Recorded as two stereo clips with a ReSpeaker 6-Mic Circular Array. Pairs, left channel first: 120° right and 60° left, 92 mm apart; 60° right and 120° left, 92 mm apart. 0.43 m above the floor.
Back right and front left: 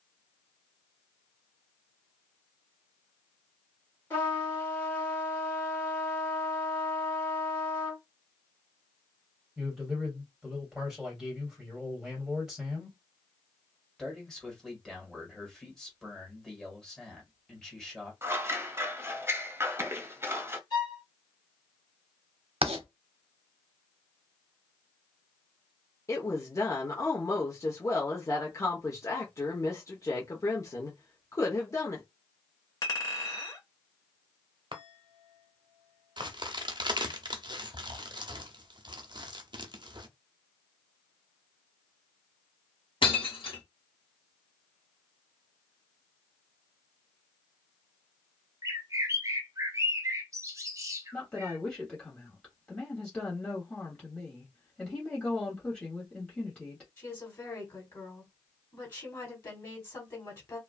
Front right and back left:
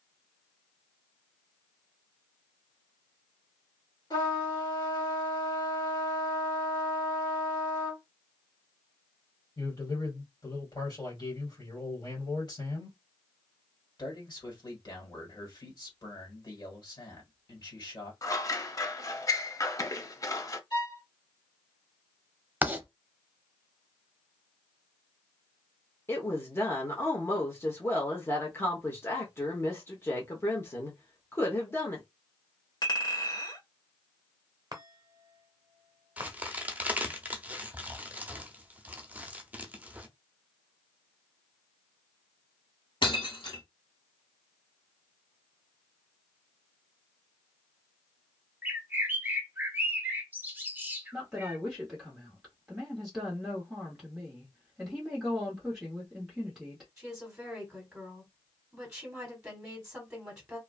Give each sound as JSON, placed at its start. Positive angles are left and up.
{"t": 4.1, "sound": "a trumpet", "azimuth_deg": -55, "distance_m": 2.0}
{"t": 9.6, "sound": "a man speaking", "azimuth_deg": -20, "distance_m": 1.8}
{"t": 14.0, "sound": "a man speaking", "azimuth_deg": -35, "distance_m": 1.7}
{"t": 18.2, "sound": "scissors", "azimuth_deg": -5, "distance_m": 0.5}
{"t": 20.7, "sound": "a violin", "azimuth_deg": -85, "distance_m": 2.0}
{"t": 22.6, "sound": "writing", "azimuth_deg": 50, "distance_m": 0.7}
{"t": 26.1, "sound": "a woman speaking", "azimuth_deg": -100, "distance_m": 0.9}
{"t": 32.8, "sound": "a clink", "azimuth_deg": -85, "distance_m": 1.3}
{"t": 34.7, "sound": "a chime", "azimuth_deg": 75, "distance_m": 0.7}
{"t": 36.2, "sound": "a crack", "azimuth_deg": 50, "distance_m": 0.5}
{"t": 43.0, "sound": "breaking glass", "azimuth_deg": -90, "distance_m": 1.3}
{"t": 48.6, "sound": "a bird", "azimuth_deg": 70, "distance_m": 0.6}
{"t": 51.1, "sound": "a woman speaking", "azimuth_deg": -165, "distance_m": 1.4}
{"t": 57.0, "sound": "a woman speaking", "azimuth_deg": -160, "distance_m": 1.3}